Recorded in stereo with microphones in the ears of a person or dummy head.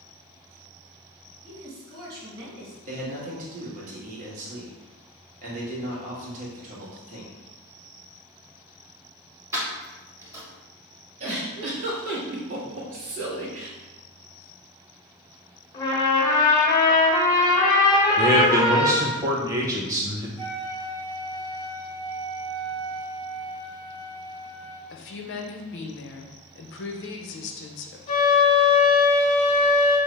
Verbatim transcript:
You can score tremendous. They had nothing to do but to eat and sleep, and they did not often take the trouble to think. Oh, silly. They have been most important agents in... A few men have been there and proved the existence of...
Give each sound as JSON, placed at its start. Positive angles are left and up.
{"t": 1.4, "sound": "a woman speaking", "side_deg": -20, "distance_m": 1.8}
{"t": 2.9, "sound": "a man speaking", "side_deg": -45, "distance_m": 1.4}
{"t": 9.5, "sound": "keys jangling", "side_deg": -15, "distance_m": 1.1}
{"t": 11.2, "sound": "a giggle", "side_deg": -40, "distance_m": 1.5}
{"t": 15.7, "sound": "a trumpet", "side_deg": 20, "distance_m": 0.8}
{"t": 18.2, "sound": "a man speaking", "side_deg": -20, "distance_m": 1.2}
{"t": 20.4, "sound": "a flute", "side_deg": -40, "distance_m": 0.6}
{"t": 24.9, "sound": "a woman speaking", "side_deg": 60, "distance_m": 0.6}
{"t": 28.1, "sound": "a flute", "side_deg": 25, "distance_m": 0.6}